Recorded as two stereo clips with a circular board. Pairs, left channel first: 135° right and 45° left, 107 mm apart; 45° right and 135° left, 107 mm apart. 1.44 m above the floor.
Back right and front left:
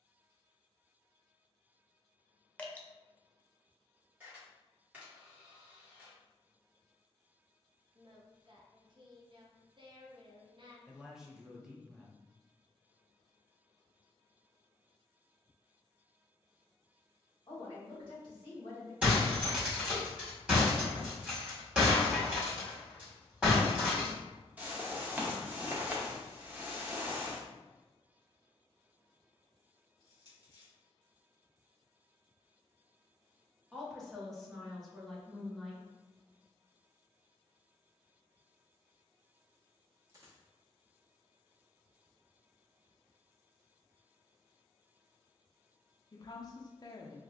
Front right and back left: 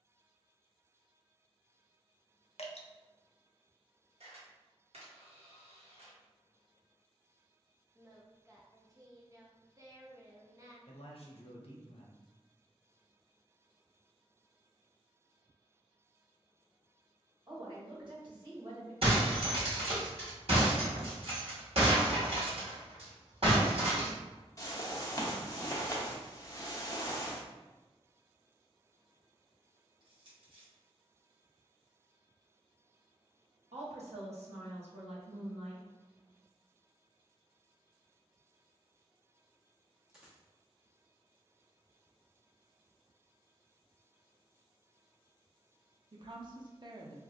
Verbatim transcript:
Look at the kingdom, they're really nice. And why don't you go deep left? Oh, I looked up to see what had become of the All Priscilla's smiles were like moonlight. He promises fairly.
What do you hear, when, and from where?
2.6 s dripping: 60° right, 0.5 m
4.2 s a camera shutter: 120° left, 1.3 m
8.0 s singing: 80° left, 0.6 m
10.9 s a man speaking: 40° right, 0.8 m
17.5 s a woman speaking: straight behind, 1.7 m
19.0 s breaking glass: 125° left, 1.9 m
24.6 s a whoosh: 20° right, 0.8 m
30.0 s crushing: 175° left, 1.6 m
33.7 s a woman speaking: 140° left, 1.0 m
40.1 s a dropped coin: 60° left, 0.9 m
46.1 s a woman speaking: 175° left, 0.5 m